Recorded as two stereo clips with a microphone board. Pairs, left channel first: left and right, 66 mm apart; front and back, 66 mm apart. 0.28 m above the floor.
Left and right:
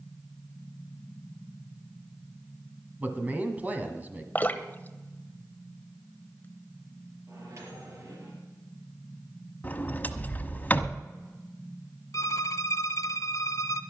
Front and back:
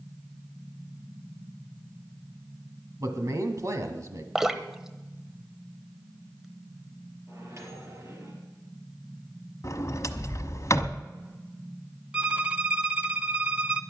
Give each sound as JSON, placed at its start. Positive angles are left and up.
{"t": 3.0, "sound": "a man speaking", "azimuth_deg": -150, "distance_m": 1.9}
{"t": 4.3, "sound": "dripping", "azimuth_deg": 105, "distance_m": 0.9}
{"t": 7.3, "sound": "a microwave", "azimuth_deg": -135, "distance_m": 5.0}
{"t": 9.6, "sound": "a sliding door", "azimuth_deg": 30, "distance_m": 1.0}
{"t": 12.1, "sound": "a violin", "azimuth_deg": 110, "distance_m": 1.1}